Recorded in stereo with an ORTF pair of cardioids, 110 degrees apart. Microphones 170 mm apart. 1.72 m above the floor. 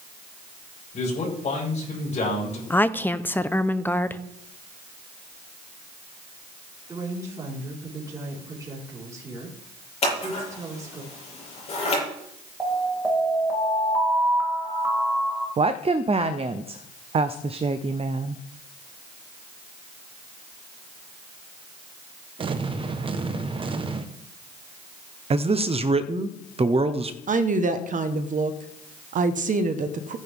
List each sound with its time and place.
0.9 s a man speaking: 45° left, 8.5 m
2.7 s a woman speaking: 10° left, 0.9 m
6.9 s a woman speaking: 20° right, 4.5 m
10.0 s scissors: 45° left, 8 m
12.6 s an alarm: 10° right, 5 m
15.6 s a woman speaking: 40° right, 0.7 m
22.4 s an explosion: 35° right, 1.2 m
25.3 s a man speaking: 40° right, 1.1 m
27.3 s a woman speaking: 55° right, 1.3 m